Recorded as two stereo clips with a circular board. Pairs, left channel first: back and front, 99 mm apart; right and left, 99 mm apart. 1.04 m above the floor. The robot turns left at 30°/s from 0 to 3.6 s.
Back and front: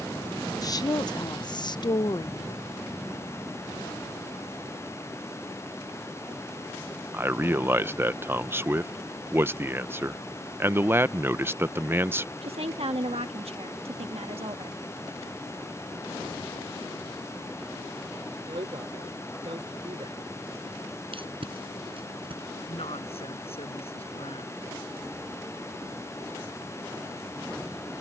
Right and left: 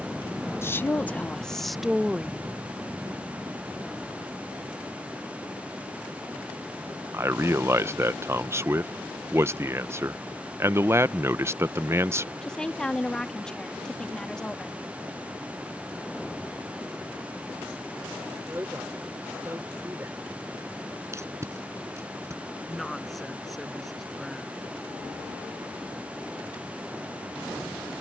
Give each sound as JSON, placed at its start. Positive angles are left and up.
{"t": 0.6, "sound": "a woman speaking", "azimuth_deg": -145}
{"t": 7.1, "sound": "a man speaking", "azimuth_deg": 50}
{"t": 12.4, "sound": "a woman speaking", "azimuth_deg": -10}
{"t": 18.4, "sound": "a woman speaking", "azimuth_deg": 25}
{"t": 21.1, "sound": "tape being pulled", "azimuth_deg": 25}
{"t": 22.7, "sound": "a woman speaking", "azimuth_deg": 180}